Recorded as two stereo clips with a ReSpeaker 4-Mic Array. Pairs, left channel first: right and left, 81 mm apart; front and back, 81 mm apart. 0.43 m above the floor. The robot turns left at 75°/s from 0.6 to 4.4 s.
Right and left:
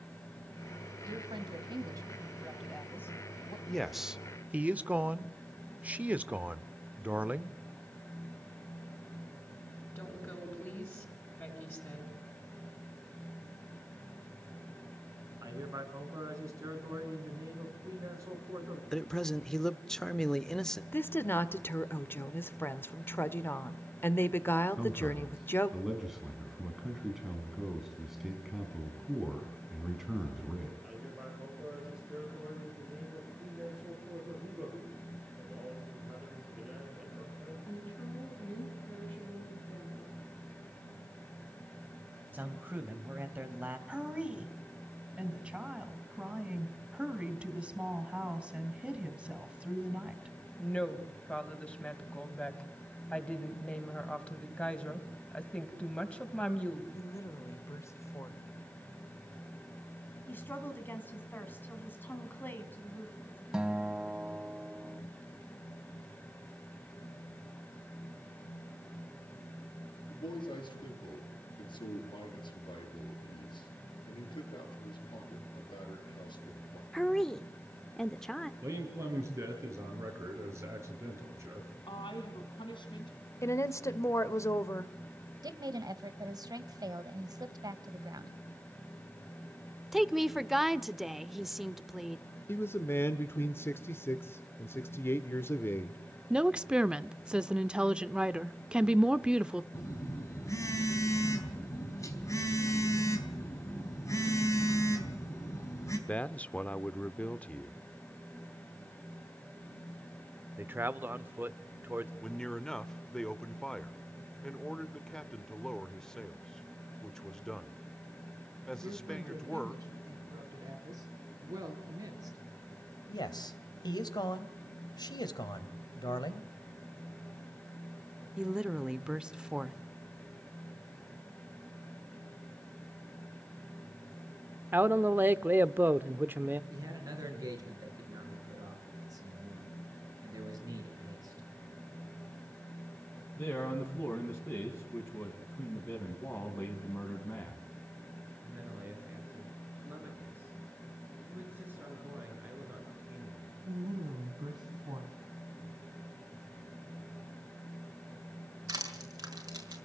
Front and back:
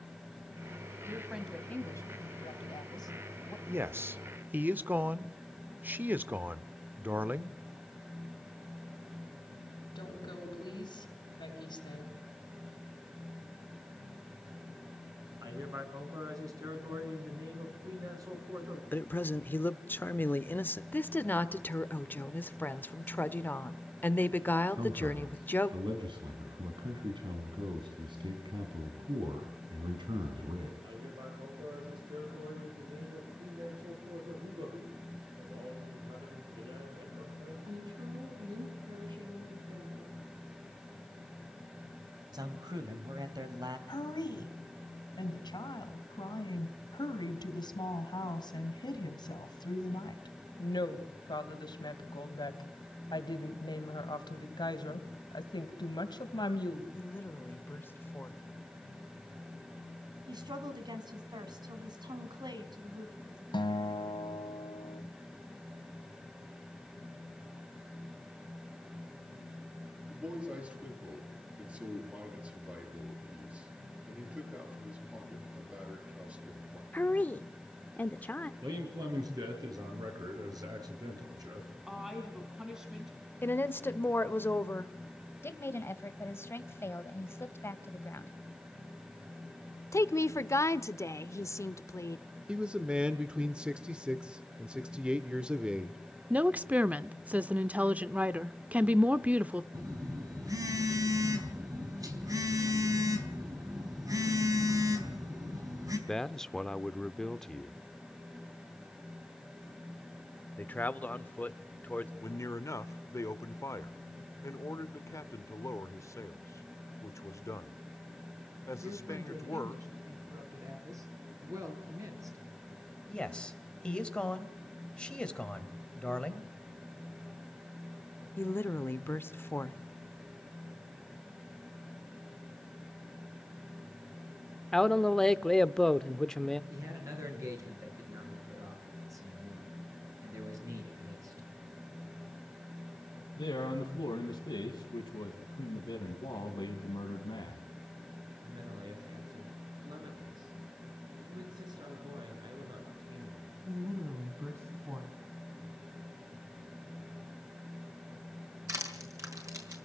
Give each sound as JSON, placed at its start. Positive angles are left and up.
{"t": 1.1, "sound": "a woman speaking", "azimuth_deg": 120, "distance_m": 2.0}
{"t": 3.7, "sound": "a man speaking", "azimuth_deg": -160, "distance_m": 0.8}
{"t": 9.9, "sound": "a woman speaking", "azimuth_deg": -30, "distance_m": 5.0}
{"t": 15.4, "sound": "a man speaking", "azimuth_deg": 140, "distance_m": 5.5}
{"t": 18.9, "sound": "a man speaking", "azimuth_deg": -15, "distance_m": 0.8}
{"t": 20.9, "sound": "a woman speaking", "azimuth_deg": -50, "distance_m": 1.4}
{"t": 24.8, "sound": "a man speaking", "azimuth_deg": 175, "distance_m": 3.5}
{"t": 30.8, "sound": "a man speaking", "azimuth_deg": 170, "distance_m": 8.0}
{"t": 37.6, "sound": "a woman speaking", "azimuth_deg": -155, "distance_m": 7.0}
{"t": 42.3, "sound": "a man speaking", "azimuth_deg": 155, "distance_m": 2.5}
{"t": 43.9, "sound": "a woman speaking", "azimuth_deg": 15, "distance_m": 3.0}
{"t": 50.6, "sound": "a woman speaking", "azimuth_deg": -15, "distance_m": 3.0}
{"t": 56.9, "sound": "a woman speaking", "azimuth_deg": -55, "distance_m": 1.8}
{"t": 60.3, "sound": "a woman speaking", "azimuth_deg": -155, "distance_m": 3.5}
{"t": 63.5, "sound": "a guitar", "azimuth_deg": 10, "distance_m": 2.0}
{"t": 70.1, "sound": "a man speaking", "azimuth_deg": -105, "distance_m": 8.0}
{"t": 76.9, "sound": "a woman speaking", "azimuth_deg": -20, "distance_m": 0.7}
{"t": 78.6, "sound": "a man speaking", "azimuth_deg": 145, "distance_m": 7.0}
{"t": 81.9, "sound": "a woman speaking", "azimuth_deg": -95, "distance_m": 4.0}
{"t": 83.4, "sound": "a woman speaking", "azimuth_deg": -55, "distance_m": 1.5}
{"t": 85.4, "sound": "a woman speaking", "azimuth_deg": 55, "distance_m": 2.0}
{"t": 89.9, "sound": "a woman speaking", "azimuth_deg": 5, "distance_m": 1.0}
{"t": 92.5, "sound": "a man speaking", "azimuth_deg": -110, "distance_m": 1.3}
{"t": 96.3, "sound": "a woman speaking", "azimuth_deg": 150, "distance_m": 0.7}
{"t": 99.7, "sound": "a phone buzzing", "azimuth_deg": -140, "distance_m": 4.0}
{"t": 106.1, "sound": "a man speaking", "azimuth_deg": -70, "distance_m": 0.7}
{"t": 110.6, "sound": "a man speaking", "azimuth_deg": 50, "distance_m": 0.9}
{"t": 112.2, "sound": "a man speaking", "azimuth_deg": -15, "distance_m": 1.1}
{"t": 118.8, "sound": "a woman speaking", "azimuth_deg": 130, "distance_m": 5.5}
{"t": 123.1, "sound": "a man speaking", "azimuth_deg": -75, "distance_m": 2.5}
{"t": 128.4, "sound": "a woman speaking", "azimuth_deg": 20, "distance_m": 0.8}
{"t": 134.7, "sound": "a man speaking", "azimuth_deg": 75, "distance_m": 0.7}
{"t": 136.7, "sound": "a man speaking", "azimuth_deg": 135, "distance_m": 6.5}
{"t": 143.4, "sound": "a man speaking", "azimuth_deg": -25, "distance_m": 3.5}
{"t": 148.4, "sound": "a man speaking", "azimuth_deg": 155, "distance_m": 5.5}
{"t": 153.7, "sound": "a woman speaking", "azimuth_deg": 120, "distance_m": 4.0}
{"t": 158.7, "sound": "crushing", "azimuth_deg": 130, "distance_m": 6.0}